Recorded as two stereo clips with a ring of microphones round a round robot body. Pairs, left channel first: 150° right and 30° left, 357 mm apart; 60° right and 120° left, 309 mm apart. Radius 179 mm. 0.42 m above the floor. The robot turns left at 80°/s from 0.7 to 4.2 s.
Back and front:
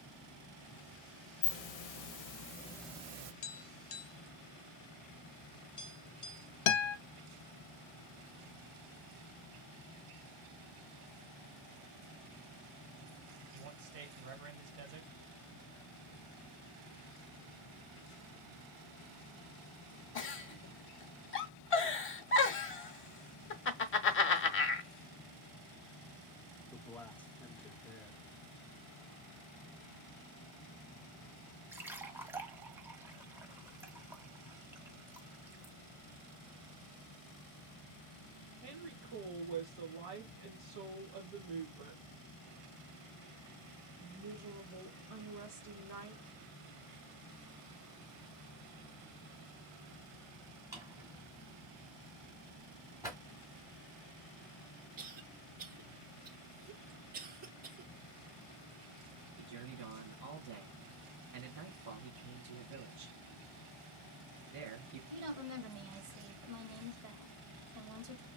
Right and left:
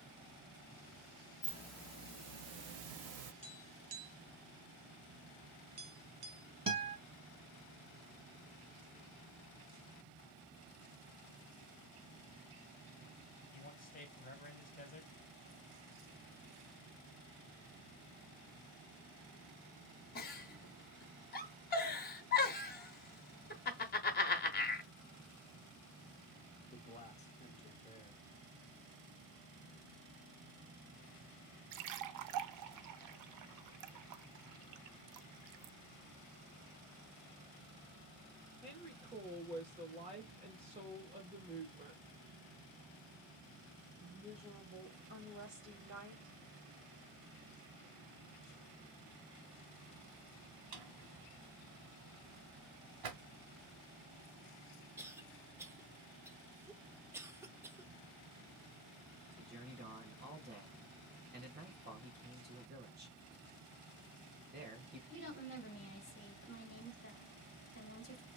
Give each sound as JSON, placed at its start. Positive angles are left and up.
{"t": 1.4, "sound": "a hiss", "azimuth_deg": -125, "distance_m": 0.8}
{"t": 3.4, "sound": "tapping", "azimuth_deg": -165, "distance_m": 0.8}
{"t": 6.7, "sound": "a guitar", "azimuth_deg": -165, "distance_m": 0.6}
{"t": 13.5, "sound": "a man speaking", "azimuth_deg": 0, "distance_m": 2.0}
{"t": 20.1, "sound": "a giggle", "azimuth_deg": -110, "distance_m": 0.8}
{"t": 26.7, "sound": "a man speaking", "azimuth_deg": -70, "distance_m": 0.7}
{"t": 31.7, "sound": "a splash", "azimuth_deg": 115, "distance_m": 0.5}
{"t": 38.6, "sound": "a woman speaking", "azimuth_deg": 55, "distance_m": 1.5}
{"t": 44.0, "sound": "a woman speaking", "azimuth_deg": 75, "distance_m": 2.0}
{"t": 50.7, "sound": "a drawer", "azimuth_deg": 110, "distance_m": 1.8}
{"t": 55.0, "sound": "a cough", "azimuth_deg": 50, "distance_m": 0.7}
{"t": 59.4, "sound": "a man speaking", "azimuth_deg": 65, "distance_m": 1.7}
{"t": 65.1, "sound": "a woman speaking", "azimuth_deg": -10, "distance_m": 1.7}